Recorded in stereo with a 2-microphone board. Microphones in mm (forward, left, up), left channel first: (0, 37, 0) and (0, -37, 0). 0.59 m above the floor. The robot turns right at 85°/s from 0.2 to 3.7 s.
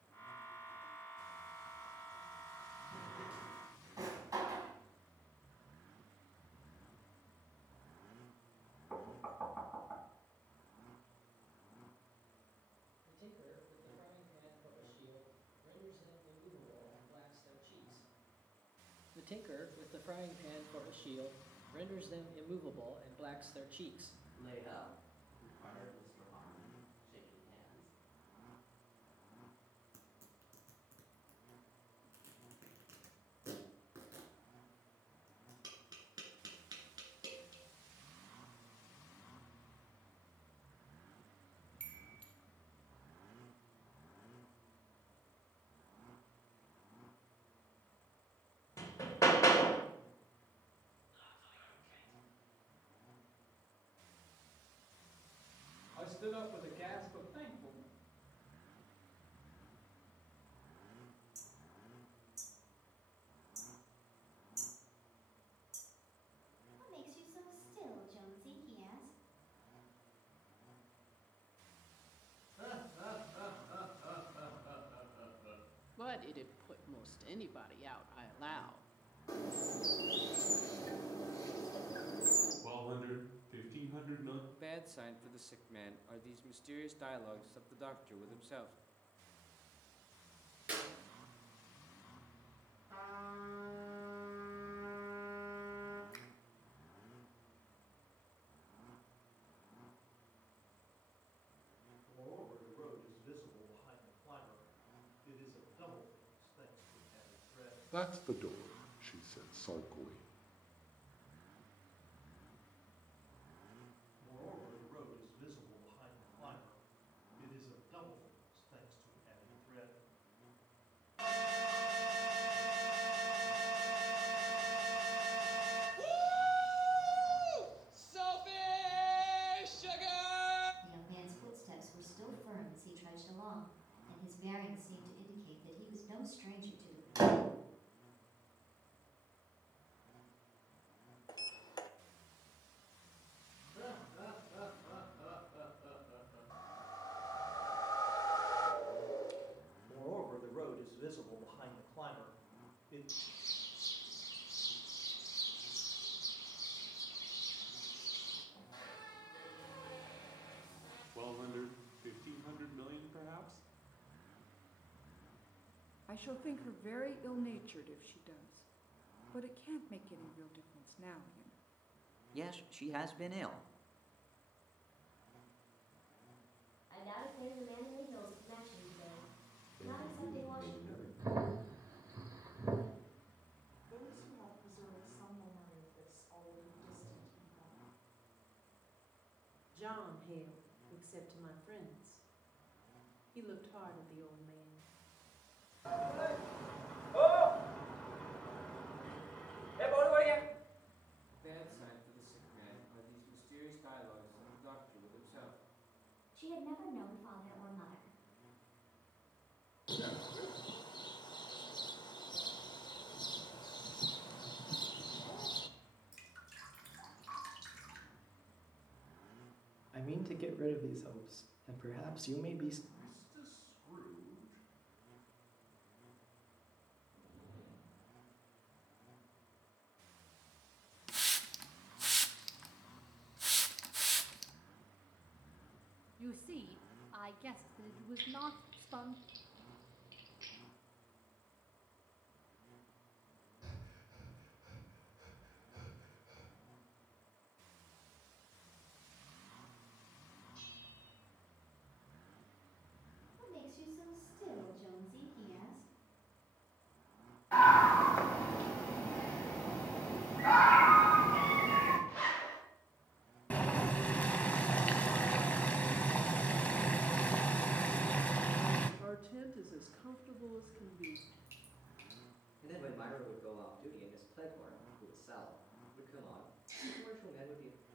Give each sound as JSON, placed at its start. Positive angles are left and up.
{"t": 2.9, "sound": "a drawer", "side_deg": 20, "distance_m": 2.0}
{"t": 8.9, "sound": "knocking", "side_deg": -5, "distance_m": 3.5}
{"t": 13.1, "sound": "a man speaking", "side_deg": -70, "distance_m": 3.5}
{"t": 19.1, "sound": "a man speaking", "side_deg": -20, "distance_m": 1.0}
{"t": 24.4, "sound": "a woman speaking", "side_deg": 20, "distance_m": 4.5}
{"t": 29.9, "sound": "tearing paper", "side_deg": -35, "distance_m": 2.5}
{"t": 35.6, "sound": "tapping", "side_deg": -60, "distance_m": 2.5}
{"t": 41.8, "sound": "a chime", "side_deg": 20, "distance_m": 1.0}
{"t": 48.8, "sound": "hammering", "side_deg": 45, "distance_m": 1.2}
{"t": 51.1, "sound": "whispering", "side_deg": 15, "distance_m": 6.0}
{"t": 56.0, "sound": "a man speaking", "side_deg": -10, "distance_m": 4.5}
{"t": 61.4, "sound": "hammering", "side_deg": -55, "distance_m": 2.0}
{"t": 66.8, "sound": "a woman speaking", "side_deg": -15, "distance_m": 3.5}
{"t": 72.6, "sound": "laughter", "side_deg": -35, "distance_m": 5.5}
{"t": 76.0, "sound": "a woman speaking", "side_deg": 15, "distance_m": 0.5}
{"t": 79.3, "sound": "a bird", "side_deg": 50, "distance_m": 1.9}
{"t": 82.6, "sound": "a man speaking", "side_deg": -45, "distance_m": 3.5}
{"t": 84.5, "sound": "a man speaking", "side_deg": -5, "distance_m": 0.6}
{"t": 90.7, "sound": "a clap", "side_deg": -20, "distance_m": 6.5}
{"t": 92.9, "sound": "a trumpet", "side_deg": -35, "distance_m": 5.5}
{"t": 96.1, "sound": "a finger snap", "side_deg": 55, "distance_m": 1.7}
{"t": 102.1, "sound": "a man speaking", "side_deg": 25, "distance_m": 6.5}
{"t": 107.9, "sound": "a man speaking", "side_deg": 15, "distance_m": 0.7}
{"t": 114.2, "sound": "a man speaking", "side_deg": -15, "distance_m": 4.0}
{"t": 121.2, "sound": "an alarm", "side_deg": -5, "distance_m": 4.5}
{"t": 126.0, "sound": "a shout", "side_deg": -5, "distance_m": 1.6}
{"t": 130.8, "sound": "a woman speaking", "side_deg": -45, "distance_m": 5.0}
{"t": 137.2, "sound": "a door slam", "side_deg": -55, "distance_m": 2.5}
{"t": 141.3, "sound": "a sliding door", "side_deg": 65, "distance_m": 0.5}
{"t": 143.7, "sound": "laughter", "side_deg": 5, "distance_m": 7.0}
{"t": 146.5, "sound": "a whoosh", "side_deg": 55, "distance_m": 0.9}
{"t": 149.9, "sound": "a man speaking", "side_deg": 40, "distance_m": 1.8}
{"t": 153.1, "sound": "a bird", "side_deg": 45, "distance_m": 1.7}
{"t": 158.5, "sound": "a squeak", "side_deg": 65, "distance_m": 1.4}
{"t": 161.2, "sound": "a man speaking", "side_deg": -45, "distance_m": 1.3}
{"t": 166.1, "sound": "a woman speaking", "side_deg": 25, "distance_m": 0.7}
{"t": 172.3, "sound": "a man speaking", "side_deg": -5, "distance_m": 0.6}
{"t": 176.9, "sound": "a woman speaking", "side_deg": 60, "distance_m": 2.5}
{"t": 179.8, "sound": "a man speaking", "side_deg": 30, "distance_m": 1.9}
{"t": 181.2, "sound": "a crack", "side_deg": -45, "distance_m": 1.1}
{"t": 183.9, "sound": "a woman speaking", "side_deg": 25, "distance_m": 6.0}
{"t": 186.7, "sound": "a whoosh", "side_deg": -55, "distance_m": 2.5}
{"t": 189.8, "sound": "a woman speaking", "side_deg": -20, "distance_m": 2.5}
{"t": 195.8, "sound": "a shout", "side_deg": 10, "distance_m": 2.0}
{"t": 201.3, "sound": "a man speaking", "side_deg": -50, "distance_m": 6.0}
{"t": 206.3, "sound": "a woman speaking", "side_deg": 15, "distance_m": 6.5}
{"t": 209.9, "sound": "a bird", "side_deg": 80, "distance_m": 0.6}
{"t": 216.1, "sound": "dripping", "side_deg": -5, "distance_m": 3.0}
{"t": 219.9, "sound": "a man speaking", "side_deg": 10, "distance_m": 1.3}
{"t": 222.9, "sound": "a man speaking", "side_deg": -55, "distance_m": 4.5}
{"t": 227.1, "sound": "a whoosh", "side_deg": -75, "distance_m": 4.0}
{"t": 231.1, "sound": "a hiss", "side_deg": 5, "distance_m": 0.6}
{"t": 236.2, "sound": "a woman speaking", "side_deg": -20, "distance_m": 0.8}
{"t": 238.2, "sound": "keys jangling", "side_deg": -50, "distance_m": 1.3}
{"t": 243.6, "sound": "breathing", "side_deg": -60, "distance_m": 2.5}
{"t": 250.6, "sound": "a bell", "side_deg": 15, "distance_m": 6.0}
{"t": 253.4, "sound": "a woman speaking", "side_deg": 15, "distance_m": 5.5}
{"t": 257.5, "sound": "a scream", "side_deg": 20, "distance_m": 4.0}
{"t": 262.1, "sound": "a zipper", "side_deg": 20, "distance_m": 6.0}
{"t": 263.5, "sound": "boiling", "side_deg": 20, "distance_m": 0.8}
{"t": 269.0, "sound": "a woman speaking", "side_deg": -20, "distance_m": 0.8}
{"t": 271.0, "sound": "dripping", "side_deg": -35, "distance_m": 3.0}
{"t": 272.6, "sound": "a man speaking", "side_deg": 10, "distance_m": 6.5}
{"t": 276.7, "sound": "a gasp", "side_deg": -45, "distance_m": 2.5}